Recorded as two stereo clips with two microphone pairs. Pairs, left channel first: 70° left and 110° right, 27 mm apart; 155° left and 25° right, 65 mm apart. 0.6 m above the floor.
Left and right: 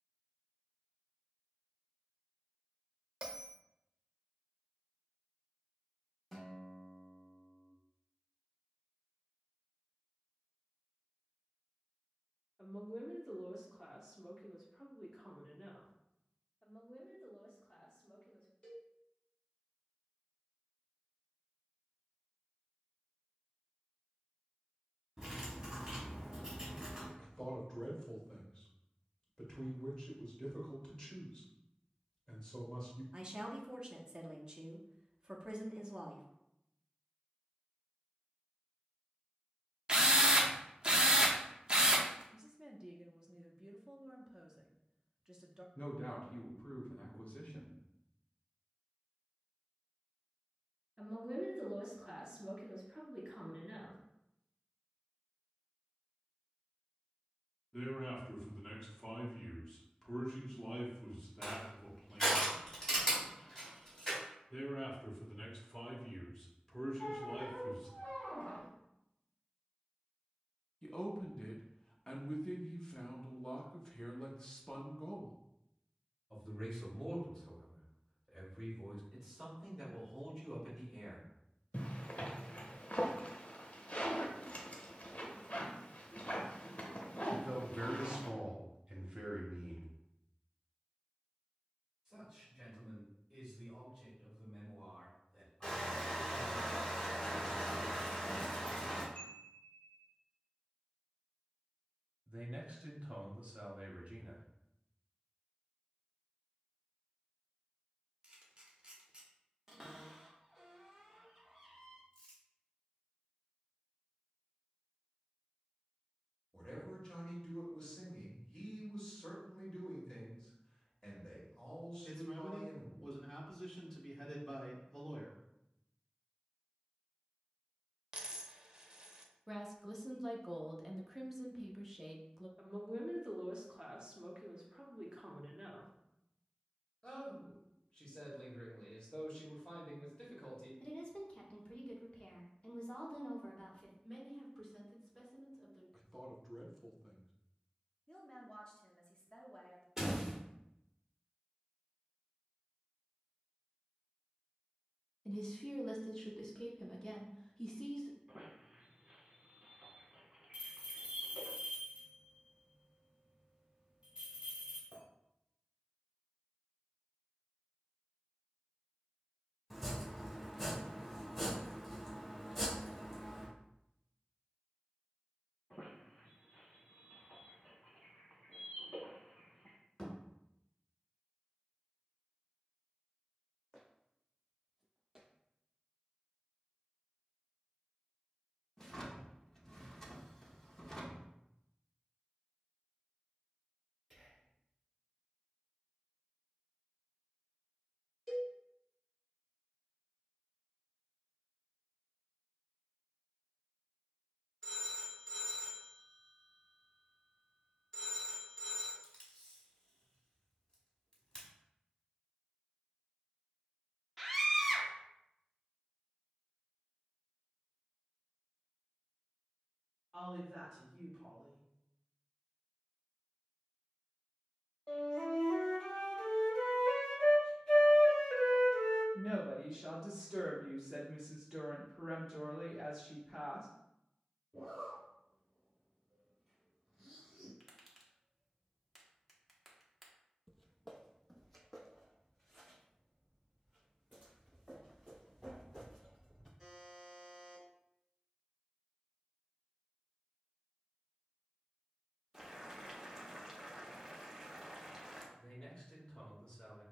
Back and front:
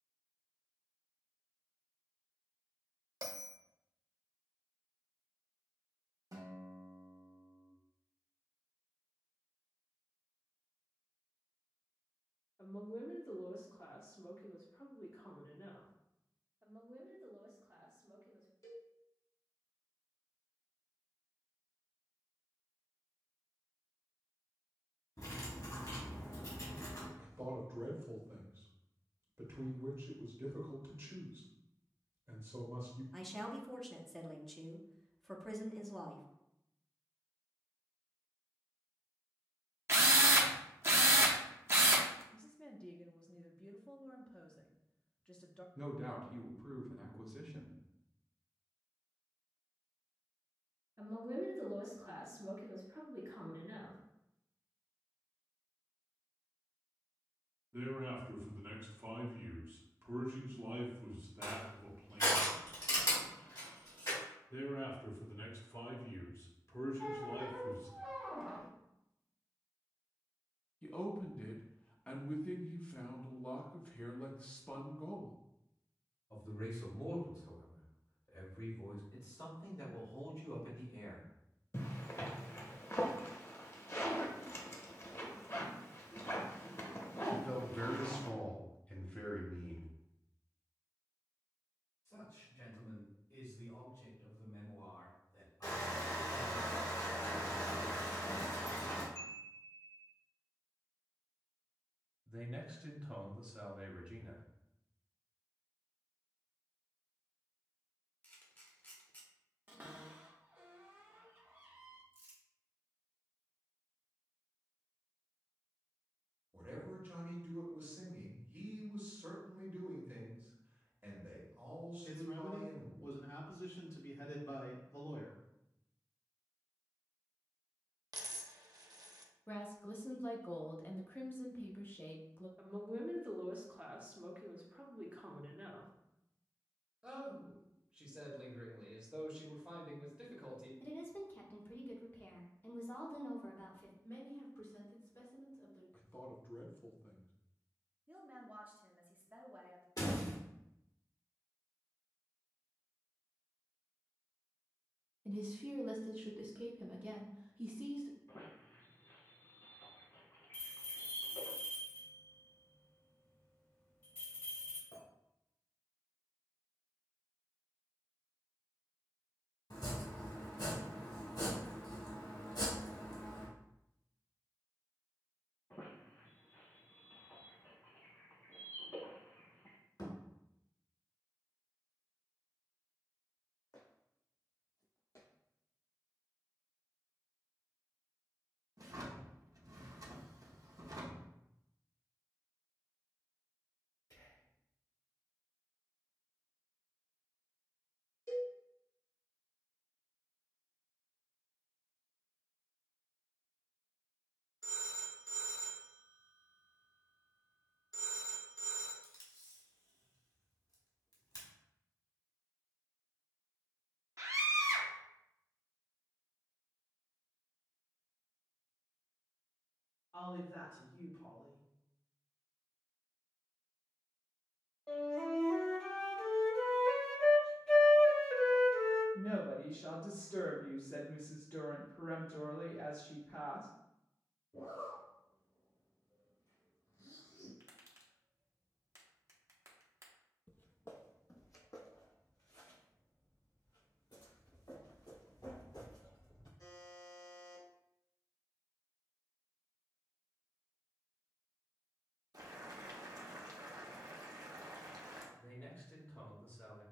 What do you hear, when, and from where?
3.2 s a bell: 50° right, 1.0 m
6.3 s a guitar: 15° right, 0.9 m
12.6 s a woman speaking: 160° left, 1.7 m
16.6 s a woman speaking: 10° left, 1.1 m
18.6 s a cowbell: 125° left, 1.3 m
25.2 s cutlery clinking: straight behind, 2 m
27.2 s a man speaking: straight ahead, 1.7 m
33.1 s a woman speaking: 120° right, 0.6 m
39.9 s a drill: 60° right, 0.7 m
42.3 s a woman speaking: 145° right, 0.7 m
45.8 s a man speaking: 60° left, 0.9 m
51.0 s a woman speaking: 50° right, 1.9 m
57.7 s a man speaking: 10° left, 1.0 m
61.4 s crushing: 145° left, 2 m
64.5 s a man speaking: 150° left, 1.8 m
67.0 s a squeak: 60° left, 1.0 m
70.8 s a woman speaking: 110° left, 0.6 m
76.3 s a man speaking: 145° left, 2.0 m
79.1 s a man speaking: 155° left, 1.9 m
81.7 s a zipper: 105° left, 0.6 m
87.3 s a man speaking: 140° right, 1.1 m
92.0 s a man speaking: 175° left, 1.9 m
95.6 s crushing: 140° left, 2.0 m
99.2 s a chime: 120° left, 0.9 m
102.3 s a man speaking: 95° right, 1.0 m
108.2 s a camera shutter: 155° right, 0.9 m
109.7 s a cupboard door: 50° right, 1.0 m
112.1 s crumpling: 20° left, 1.7 m
116.5 s a man speaking: 15° left, 1.6 m
122.0 s a man speaking: 150° left, 1.7 m
128.1 s a dropped coin: 50° right, 0.6 m
129.5 s a woman speaking: 170° left, 0.6 m
132.6 s a woman speaking: 80° right, 0.8 m
137.0 s a man speaking: 40° left, 1.3 m
140.8 s a woman speaking: 110° left, 0.9 m
144.0 s a woman speaking: 150° left, 2.0 m
145.9 s a man speaking: 160° left, 0.7 m
148.1 s a woman speaking: 25° left, 0.8 m
150.0 s a door slam: 175° left, 1.4 m
155.2 s a woman speaking: 10° left, 0.6 m
158.3 s a squeak: 170° right, 1.2 m
160.5 s a bell: 160° right, 1.1 m
164.9 s a clink: 165° left, 1.8 m
169.7 s chopping: 160° left, 1.3 m
175.7 s a squeak: 110° left, 1.2 m
180.0 s a thud: 145° left, 2.0 m
183.7 s footsteps: 150° left, 1.8 m; by 185.3 s 170° right, 0.9 m
188.8 s a drawer: 5° right, 0.6 m
194.1 s whispering: 170° left, 1.6 m
198.3 s a cowbell: 160° left, 1.9 m
204.6 s a phone ringing: 145° left, 1.3 m
209.0 s tape being pulled: 140° left, 1.3 m
214.2 s a scream: 20° right, 0.8 m
220.1 s a woman speaking: 150° left, 1.7 m
224.9 s a flute: 95° left, 0.7 m
229.1 s a woman speaking: 160° left, 1.6 m
234.5 s a zipper: 165° left, 2 m
237.6 s tapping: 25° right, 0.8 m
240.5 s footsteps: 150° left, 0.6 m; by 246.5 s 155° left, 3.5 m
246.6 s a buzzer: 165° left, 2 m
252.3 s boiling: 40° right, 0.8 m
255.4 s a man speaking: 115° left, 1.2 m